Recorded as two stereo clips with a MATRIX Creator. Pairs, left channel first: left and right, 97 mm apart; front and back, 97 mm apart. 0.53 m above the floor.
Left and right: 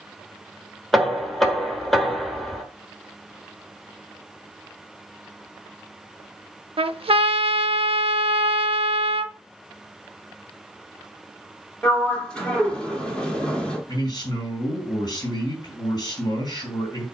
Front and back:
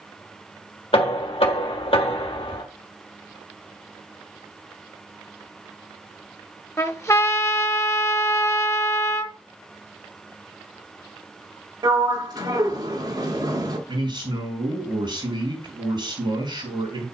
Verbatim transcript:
Any snow or sleet or slush or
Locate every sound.
0.9 s knocking: 5° left, 1.4 m
6.8 s a trumpet: 60° right, 0.6 m
11.8 s a sliding door: 165° left, 1.5 m
13.9 s a man speaking: 135° left, 5 m